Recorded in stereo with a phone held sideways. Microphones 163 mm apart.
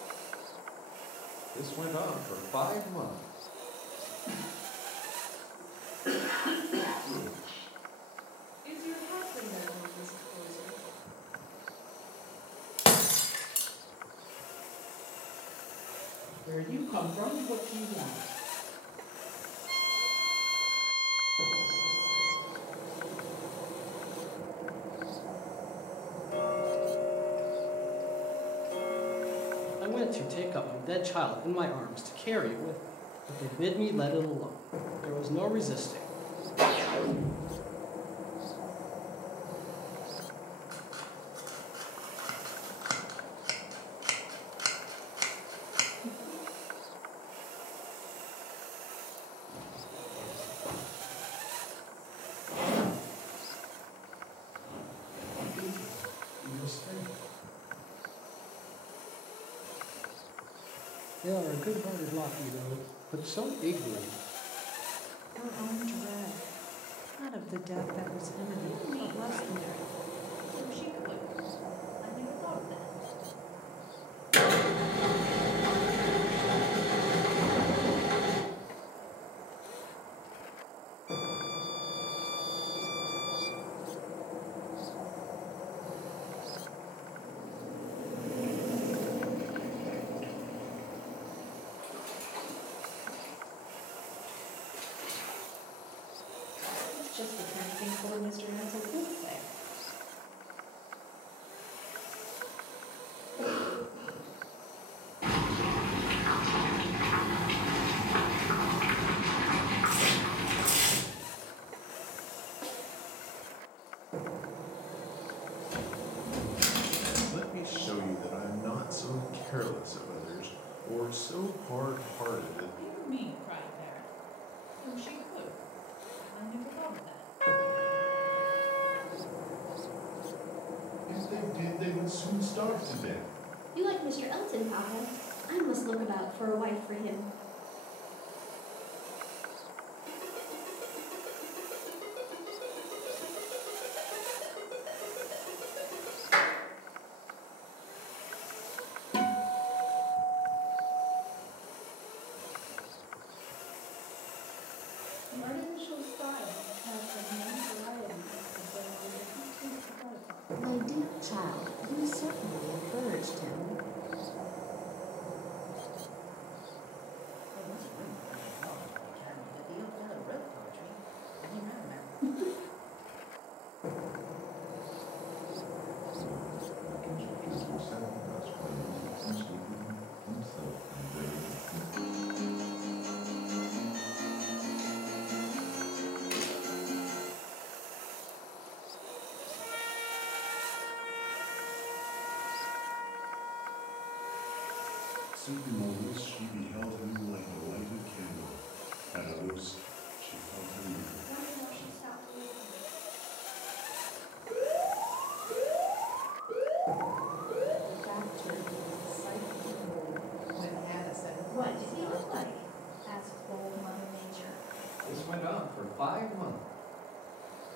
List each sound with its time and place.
1.6 s a man speaking: 30° left (ahead or behind), 0.7 m
4.3 s a cough: 15° right (ahead or behind), 2.5 m
8.6 s a woman speaking: 85° right, 2.0 m
12.8 s breaking glass: 35° left (ahead or behind), 0.8 m
16.4 s a woman speaking: 70° right (ahead or behind), 1.4 m
19.7 s a violin: 65° right (ahead or behind), 2.5 m
26.3 s ticking: 60° left (ahead or behind), 0.6 m
29.8 s a man speaking: 5° left (ahead or behind), 0.6 m
36.6 s a whoosh: 70° right (ahead or behind), 1.9 m
40.7 s scissors: 25° right (ahead or behind), 0.6 m
46.0 s laughter: 35° right (ahead or behind), 1.6 m
49.5 s a zipper: 50° right (ahead or behind), 1.6 m
55.5 s a man speaking: 55° right (ahead or behind), 1.7 m
61.2 s a man speaking: 5° right (ahead or behind), 0.6 m
65.4 s a woman speaking: centre (ahead or behind), 0.6 m
68.6 s a woman speaking: 50° right (ahead or behind), 0.9 m
74.3 s a drill: 90° right, 1.4 m
77.4 s knocking: 25° right (ahead or behind), 2.5 m
81.1 s a violin: 45° right (ahead or behind), 0.6 m
87.2 s boiling: 70° right (ahead or behind), 1.3 m
91.8 s a splash: 60° right (ahead or behind), 1.5 m
96.9 s a woman speaking: 40° right (ahead or behind), 1.0 m
103.3 s a cough: 30° right (ahead or behind), 0.8 m
105.2 s boiling: 75° right (ahead or behind), 1.3 m
109.8 s tearing paper: 50° right (ahead or behind), 0.9 m
112.6 s a snare drum: 5° right (ahead or behind), 0.6 m
115.7 s a cupboard door: 60° right (ahead or behind), 1.2 m
117.3 s a man speaking: 15° left (ahead or behind), 0.7 m
122.8 s a woman speaking: 40° left (ahead or behind), 0.8 m
127.4 s a trumpet: 50° left (ahead or behind), 0.5 m
131.1 s a man speaking: 50° right (ahead or behind), 2.5 m
133.8 s a woman speaking: 35° right (ahead or behind), 1.0 m
140.1 s a ringtone: 25° right (ahead or behind), 1.9 m
146.3 s a clap: 85° right, 2 m
149.1 s a guitar: 30° left (ahead or behind), 0.6 m
155.3 s a woman speaking: 30° right (ahead or behind), 1.2 m
160.6 s a woman speaking: 20° right (ahead or behind), 0.5 m
167.6 s a man speaking: 30° right (ahead or behind), 0.8 m
172.2 s laughter: 75° right (ahead or behind), 1.8 m
176.2 s a man speaking: 5° right (ahead or behind), 0.8 m
181.9 s a guitar: 65° right (ahead or behind), 1.7 m
186.3 s a gunshot: 70° left (ahead or behind), 0.5 m
189.6 s a trumpet: 25° right (ahead or behind), 2.5 m
195.3 s a man speaking: 30° right (ahead or behind), 1.3 m
201.3 s a woman speaking: 40° left (ahead or behind), 0.9 m
204.5 s an alarm: 20° right (ahead or behind), 3 m
207.9 s a woman speaking: 30° left (ahead or behind), 0.8 m
211.5 s a woman speaking: centre (ahead or behind), 1.5 m
215.1 s a man speaking: 45° right (ahead or behind), 2.5 m